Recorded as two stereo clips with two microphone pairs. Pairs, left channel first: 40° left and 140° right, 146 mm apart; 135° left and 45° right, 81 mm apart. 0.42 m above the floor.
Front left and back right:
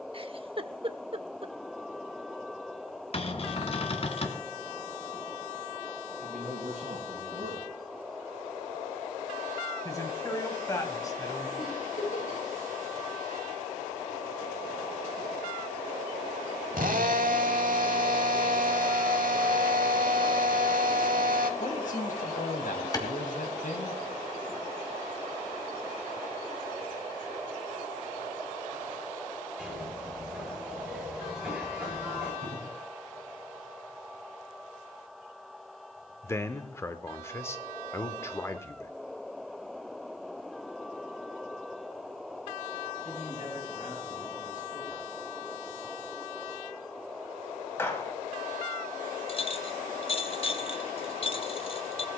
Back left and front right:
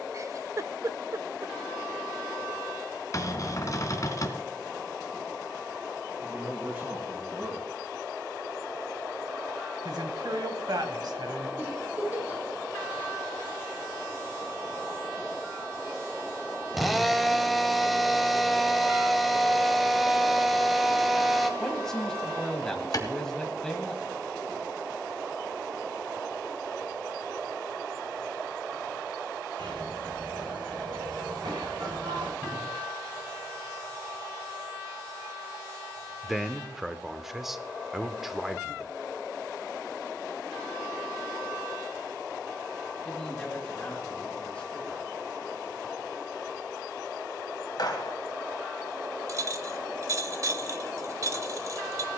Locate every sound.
0.1 s a giggle: 95° right, 0.6 m
3.1 s a cupboard door: 90° left, 1.5 m
6.1 s a man speaking: 115° right, 4 m
9.8 s a man speaking: 25° right, 2.5 m
11.6 s a giggle: 20° left, 7 m
16.7 s a drill: 135° right, 1.1 m
21.6 s a man speaking: 55° left, 2.5 m
22.9 s a clap: 105° left, 2 m
29.6 s a zipper: 55° right, 9.5 m
32.4 s a squeak: 115° right, 6.5 m
36.2 s a man speaking: 45° left, 0.9 m
43.0 s a man speaking: 60° left, 6 m
47.8 s a gunshot: 115° left, 2.5 m
49.3 s a clink: straight ahead, 0.9 m